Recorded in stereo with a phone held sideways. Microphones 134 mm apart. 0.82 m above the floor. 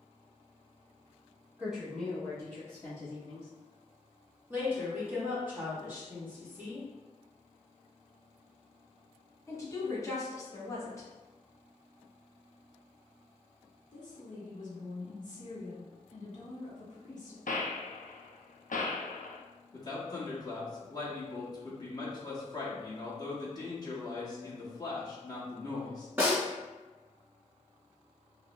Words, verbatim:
Gertrude knew where Dietrich spent his evenings. Later, we give up childish things, you see. And to do her justice, there wasn't. This lady was born in Syria and a daughter of a priest. Without thunderclaps, lightning bolts would be much less frightening, although the danger lies in the flash, not the noise.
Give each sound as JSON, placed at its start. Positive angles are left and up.
{"t": 1.6, "sound": "a woman speaking", "side_deg": -10, "distance_m": 1.0}
{"t": 4.5, "sound": "a woman speaking", "side_deg": -15, "distance_m": 1.6}
{"t": 9.5, "sound": "a woman speaking", "side_deg": 25, "distance_m": 1.0}
{"t": 13.9, "sound": "a woman speaking", "side_deg": 60, "distance_m": 1.5}
{"t": 17.5, "sound": "a gunshot", "side_deg": 75, "distance_m": 0.5}
{"t": 19.7, "sound": "a man speaking", "side_deg": 30, "distance_m": 1.2}
{"t": 26.2, "sound": "a snare drum", "side_deg": -10, "distance_m": 1.5}